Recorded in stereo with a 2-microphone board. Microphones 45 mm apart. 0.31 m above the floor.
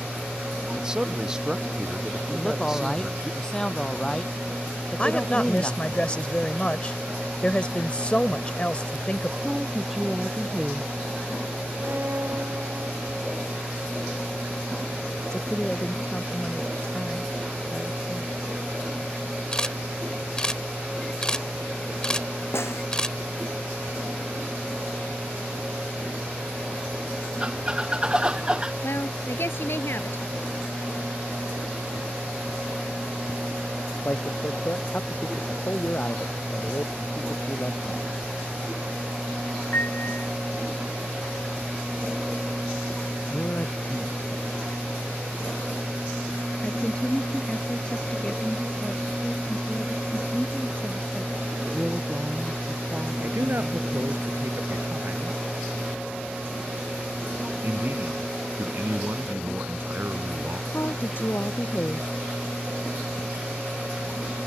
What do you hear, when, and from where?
0.7 s a man speaking: 15° right (ahead or behind); by 3.3 s 10° right (ahead or behind)
2.3 s a man speaking: 15° left (ahead or behind)
5.0 s a woman speaking: 25° left (ahead or behind)
9.4 s a woman speaking: 5° right (ahead or behind)
11.8 s a violin: 50° right (ahead or behind)
15.2 s a woman speaking: 25° left (ahead or behind)
19.5 s a camera shutter: 20° left (ahead or behind)
22.5 s a snare drum: 75° left (ahead or behind)
27.4 s a squeak: 20° right (ahead or behind)
28.8 s a woman speaking: 65° left (ahead or behind)
34.0 s a man speaking: 45° left (ahead or behind)
39.7 s a piano: 55° left (ahead or behind)
43.3 s a man speaking: 45° left (ahead or behind)
46.6 s a woman speaking: 20° left (ahead or behind)
51.7 s a woman speaking: 30° right (ahead or behind)
53.2 s a man speaking: 60° right (ahead or behind)
57.6 s a man speaking: 50° right (ahead or behind)
60.7 s a woman speaking: 50° left (ahead or behind)